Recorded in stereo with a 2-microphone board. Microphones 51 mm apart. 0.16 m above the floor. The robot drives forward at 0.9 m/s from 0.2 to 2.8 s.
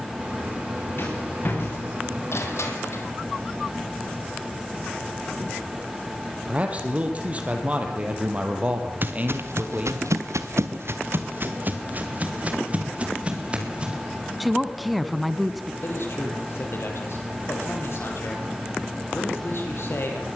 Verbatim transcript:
Perhaps a little too spasmodically, I drew my revolver, aimed quickly. She won't care for my boots. That is true, said the Duchess. But tell me, Sancho, what does this you say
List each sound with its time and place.
1.0 s a rattle: 50° left (ahead or behind), 7 m; by 1.9 s 45° left (ahead or behind), 7.5 m
2.3 s crushing: 65° left (ahead or behind), 3 m; by 3.1 s 70° left (ahead or behind), 3 m
6.5 s a man speaking: 25° right (ahead or behind), 4 m
9.0 s footsteps: 45° right (ahead or behind), 2.0 m; by 13.9 s 20° right (ahead or behind), 5.5 m
14.4 s a woman speaking: centre (ahead or behind), 1.1 m
15.8 s a man speaking: 55° left (ahead or behind), 5.5 m